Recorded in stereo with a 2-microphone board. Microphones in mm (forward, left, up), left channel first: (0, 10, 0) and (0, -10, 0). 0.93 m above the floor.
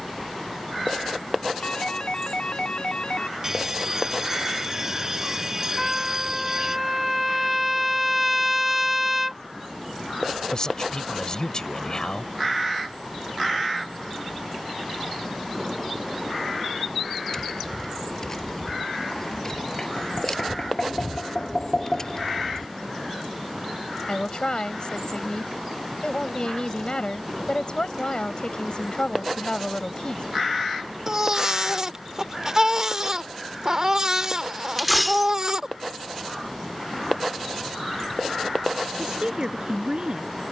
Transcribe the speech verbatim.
For such people as you two, anyhow. I will try, said Ziggy. It won't be an easy matter, but it's worthwhile taking some trouble to have a little peace. The figure became raining.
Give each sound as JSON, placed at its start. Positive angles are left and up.
{"t": 1.6, "sound": "a phone ringing", "side_deg": 50}
{"t": 3.4, "sound": "a bell", "side_deg": -30}
{"t": 5.8, "sound": "a trumpet", "side_deg": -20}
{"t": 10.5, "sound": "a man speaking", "side_deg": 45}
{"t": 17.3, "sound": "tapping", "side_deg": 35}
{"t": 24.1, "sound": "a woman speaking", "side_deg": 55}
{"t": 31.1, "sound": "a baby crying", "side_deg": -35}
{"t": 34.8, "sound": "a dropped coin", "side_deg": -10}
{"t": 39.0, "sound": "a woman speaking", "side_deg": -55}